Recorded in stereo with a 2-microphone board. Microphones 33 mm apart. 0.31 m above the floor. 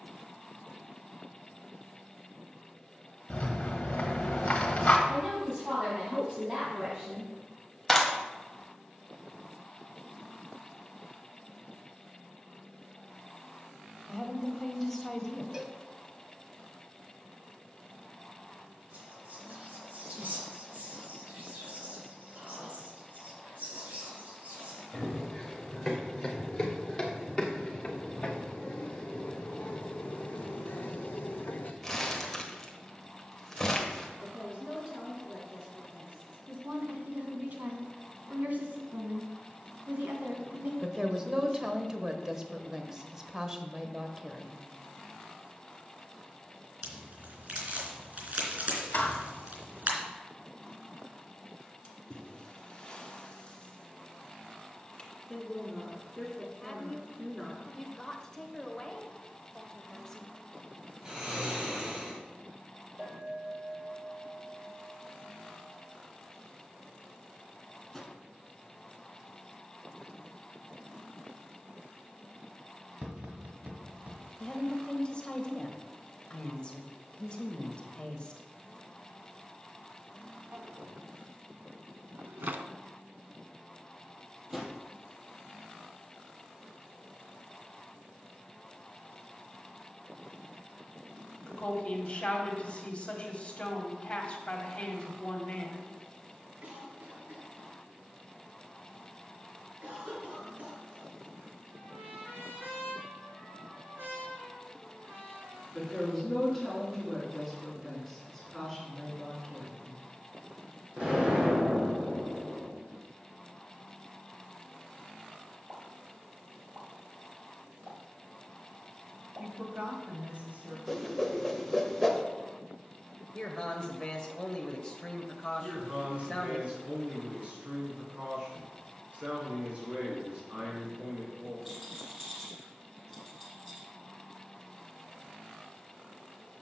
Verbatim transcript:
I know his father had hopes in that direction. I haven't the faintest idea. But there was no telling to what desperate lengths his passion might not carry. They will not. There's the Academy. Do not. You've got to take her away. I haven't the faintest idea, I answered, continuing to pace. The Colchians shouted to see such a stone cast by the hands of one man. But there was no telling to what desperate lengths his passion might not carry. You forgot the necessary. Here Hans advanced only with extreme precaution. Here Hans advanced only with extreme precaution, sounding his way with his iron-pointed pole.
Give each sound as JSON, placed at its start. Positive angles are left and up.
{"t": 3.3, "sound": "a rattle", "side_deg": 45, "distance_m": 1.4}
{"t": 5.1, "sound": "a woman speaking", "side_deg": -30, "distance_m": 2.5}
{"t": 7.9, "sound": "a clap", "side_deg": 10, "distance_m": 1.4}
{"t": 14.1, "sound": "a woman speaking", "side_deg": 5, "distance_m": 1.3}
{"t": 15.5, "sound": "a cowbell", "side_deg": -15, "distance_m": 0.8}
{"t": 18.9, "sound": "whispering", "side_deg": -55, "distance_m": 4.5}
{"t": 24.9, "sound": "running footsteps", "side_deg": 10, "distance_m": 4.0}
{"t": 31.8, "sound": "crumpling", "side_deg": 15, "distance_m": 1.4}
{"t": 34.2, "sound": "a woman speaking", "side_deg": -35, "distance_m": 4.0}
{"t": 36.5, "sound": "a woman speaking", "side_deg": -65, "distance_m": 2.0}
{"t": 40.8, "sound": "a woman speaking", "side_deg": -20, "distance_m": 0.9}
{"t": 46.8, "sound": "a crack", "side_deg": -55, "distance_m": 3.0}
{"t": 48.9, "sound": "a thud", "side_deg": 55, "distance_m": 1.9}
{"t": 51.9, "sound": "a splash", "side_deg": 30, "distance_m": 2.0}
{"t": 55.3, "sound": "a woman speaking", "side_deg": -15, "distance_m": 4.0}
{"t": 56.6, "sound": "a woman speaking", "side_deg": 15, "distance_m": 1.3}
{"t": 61.0, "sound": "snoring", "side_deg": -30, "distance_m": 2.5}
{"t": 63.0, "sound": "a clink", "side_deg": -35, "distance_m": 4.5}
{"t": 67.9, "sound": "a drawer", "side_deg": 10, "distance_m": 1.4}
{"t": 73.0, "sound": "tapping", "side_deg": -55, "distance_m": 1.6}
{"t": 74.4, "sound": "a woman speaking", "side_deg": 30, "distance_m": 1.4}
{"t": 80.5, "sound": "a drawer", "side_deg": -85, "distance_m": 0.5}
{"t": 84.5, "sound": "a drawer", "side_deg": -10, "distance_m": 2.5}
{"t": 91.5, "sound": "a woman speaking", "side_deg": 40, "distance_m": 1.9}
{"t": 96.6, "sound": "a cough", "side_deg": -55, "distance_m": 4.0}
{"t": 101.7, "sound": "a trumpet", "side_deg": -90, "distance_m": 2.5}
{"t": 105.7, "sound": "a woman speaking", "side_deg": 5, "distance_m": 4.0}
{"t": 111.0, "sound": "an explosion", "side_deg": -40, "distance_m": 3.5}
{"t": 115.7, "sound": "a pop", "side_deg": -50, "distance_m": 2.0}
{"t": 119.4, "sound": "a woman speaking", "side_deg": -50, "distance_m": 2.0}
{"t": 120.9, "sound": "a whoosh", "side_deg": 5, "distance_m": 1.1}
{"t": 123.3, "sound": "a man speaking", "side_deg": 25, "distance_m": 1.1}
{"t": 125.6, "sound": "a man speaking", "side_deg": -45, "distance_m": 4.0}
{"t": 131.7, "sound": "a rattle", "side_deg": -5, "distance_m": 3.5}